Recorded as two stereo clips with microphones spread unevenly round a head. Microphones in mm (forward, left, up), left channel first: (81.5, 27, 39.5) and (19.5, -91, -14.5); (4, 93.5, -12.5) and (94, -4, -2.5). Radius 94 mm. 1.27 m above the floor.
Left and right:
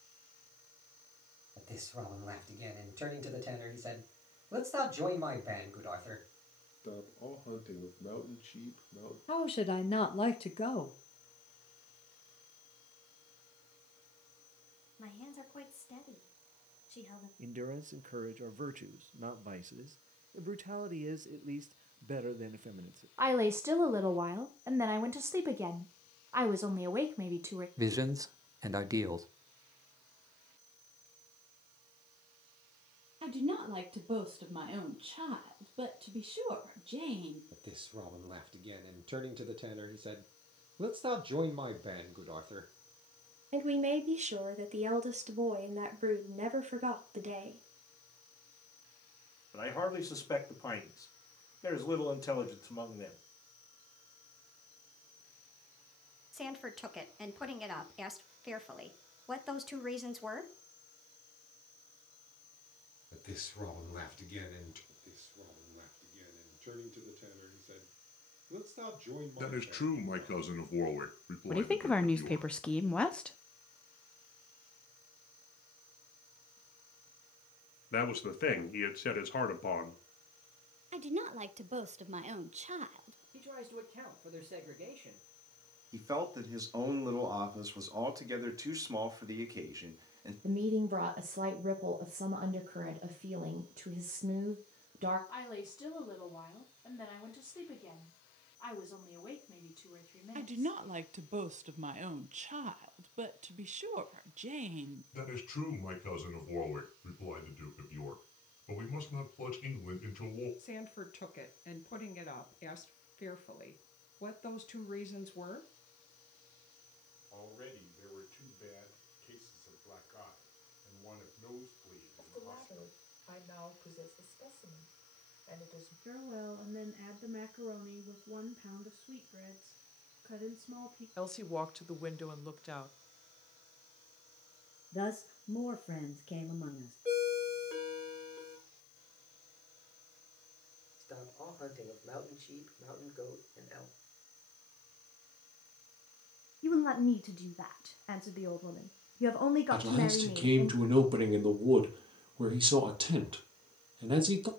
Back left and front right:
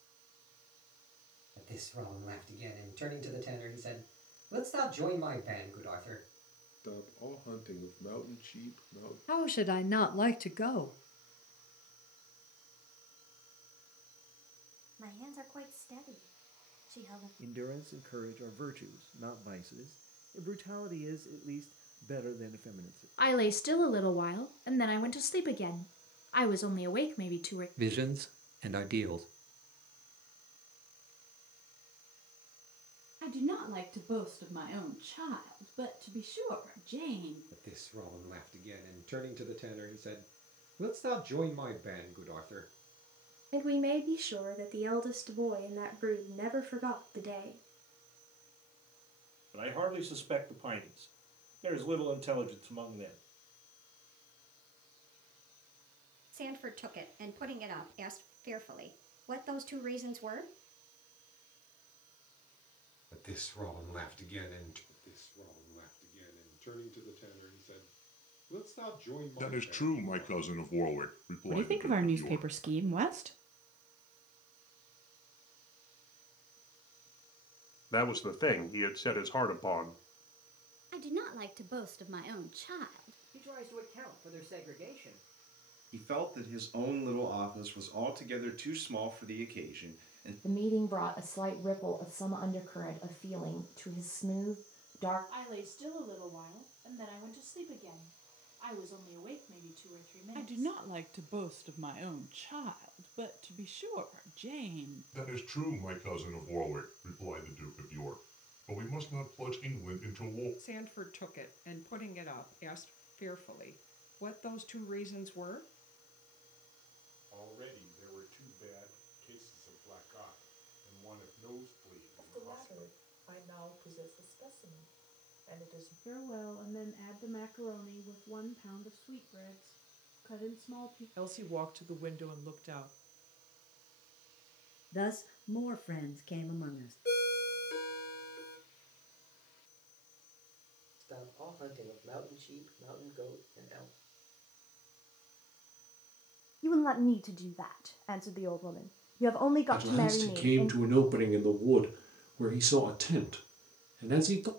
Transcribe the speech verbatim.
At this, Rollin laughed again, and turning to the tanner, he said, "Let's not join my band, good Arthur." Stop all hunting with mountain sheep, mountain... How should I not like to go? My hands are quite steady. She held up. Endurance and courage are virtues, not vices. Brutality is, at least, better than effeminacy. I lay still a little while, and then I went to sleep again. I was only awake maybe two or... Visions and ideals. I do not like to boast of my own child, but to be sure, Jane... At this, Rollin laughed again, and turning to the tanner, he said, "Let's not join my band, good Arthur." And we may be sure that the eldest boy in that brood never forgot the day. But I hardly suspect the Pineys. There is little intelligence among them. Sandford took it, and putting it up, asked fearfully what those two reasons were. At this, Rollin laughed again, and this Rollin laughed again, and turning to the tanner, he said, "Let's not join my..." "That is true, my cousin of Warwick." What do you think of our newspaper scheme, West? That was the thing he had set his heart upon. I do not like to boast of my own child. He tries to account for their segregation. He felt that his own little office was altogether too small for the occasion, and the meeting brought a slight ripple of some undercurrent of feeling to his smooth, dark... I lay still a little while, and then I went to sleep again. I was only awake maybe two or three minutes. I do not like to boast of my own child, but to be sure, Jane... That is true, my cousin of Warwick, replied the Duke of York. But we must not plunge England into war. Sandford took it, and putting it up, asked fearfully what those two reasons were. Already there were two bad cases of black eye, and one of nosebleed. Of the latter, I now possess a specimen, and it is... Farewell, and then add the macaroni with one pound of sweetbreads, cut in small pieces. Elsie walked to the window and looked out. Thus, more friends came among us. Stop all hunting of mountain sheep, mountain goat, and elk. You will not need to do that, answered the old woman. You have only got At to marry me. At last he came and... to an opening in the wood, where he saw a tent, and as he thought...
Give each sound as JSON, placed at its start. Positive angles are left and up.
{"t": 1.6, "sound": "a man speaking", "azimuth_deg": -45, "distance_m": 2.5}
{"t": 6.8, "sound": "a man speaking", "azimuth_deg": 120, "distance_m": 1.3}
{"t": 9.3, "sound": "a woman speaking", "azimuth_deg": 120, "distance_m": 0.8}
{"t": 15.0, "sound": "a woman speaking", "azimuth_deg": 20, "distance_m": 3.0}
{"t": 17.4, "sound": "a man speaking", "azimuth_deg": -95, "distance_m": 0.6}
{"t": 23.2, "sound": "a woman speaking", "azimuth_deg": 170, "distance_m": 0.7}
{"t": 27.8, "sound": "a man speaking", "azimuth_deg": -55, "distance_m": 0.8}
{"t": 33.2, "sound": "a woman speaking", "azimuth_deg": -70, "distance_m": 1.5}
{"t": 37.5, "sound": "a man speaking", "azimuth_deg": -80, "distance_m": 1.0}
{"t": 43.5, "sound": "a woman speaking", "azimuth_deg": -85, "distance_m": 1.8}
{"t": 49.5, "sound": "a man speaking", "azimuth_deg": -5, "distance_m": 2.5}
{"t": 56.3, "sound": "a woman speaking", "azimuth_deg": -30, "distance_m": 1.6}
{"t": 63.1, "sound": "a man speaking", "azimuth_deg": 55, "distance_m": 4.0}
{"t": 64.9, "sound": "a man speaking", "azimuth_deg": -170, "distance_m": 1.8}
{"t": 69.4, "sound": "a man speaking", "azimuth_deg": 105, "distance_m": 1.1}
{"t": 71.5, "sound": "a woman speaking", "azimuth_deg": -35, "distance_m": 0.6}
{"t": 77.9, "sound": "a man speaking", "azimuth_deg": 70, "distance_m": 1.2}
{"t": 80.9, "sound": "a woman speaking", "azimuth_deg": -80, "distance_m": 0.8}
{"t": 83.3, "sound": "a man speaking", "azimuth_deg": -90, "distance_m": 2.0}
{"t": 85.9, "sound": "a man speaking", "azimuth_deg": -55, "distance_m": 2.0}
{"t": 90.4, "sound": "a woman speaking", "azimuth_deg": -155, "distance_m": 1.1}
{"t": 95.3, "sound": "a woman speaking", "azimuth_deg": 0, "distance_m": 2.5}
{"t": 100.3, "sound": "a woman speaking", "azimuth_deg": -105, "distance_m": 0.8}
{"t": 105.1, "sound": "a man speaking", "azimuth_deg": 50, "distance_m": 6.0}
{"t": 110.6, "sound": "a woman speaking", "azimuth_deg": 120, "distance_m": 1.3}
{"t": 117.3, "sound": "a man speaking", "azimuth_deg": 5, "distance_m": 4.5}
{"t": 122.2, "sound": "a woman speaking", "azimuth_deg": 10, "distance_m": 6.0}
{"t": 126.0, "sound": "a woman speaking", "azimuth_deg": -155, "distance_m": 1.1}
{"t": 131.2, "sound": "a woman speaking", "azimuth_deg": -35, "distance_m": 1.0}
{"t": 134.9, "sound": "a woman speaking", "azimuth_deg": 120, "distance_m": 0.8}
{"t": 137.1, "sound": "a ringtone", "azimuth_deg": 155, "distance_m": 2.0}
{"t": 141.0, "sound": "a man speaking", "azimuth_deg": 0, "distance_m": 4.5}
{"t": 146.6, "sound": "a woman speaking", "azimuth_deg": 70, "distance_m": 0.8}
{"t": 149.7, "sound": "a man speaking", "azimuth_deg": -75, "distance_m": 2.5}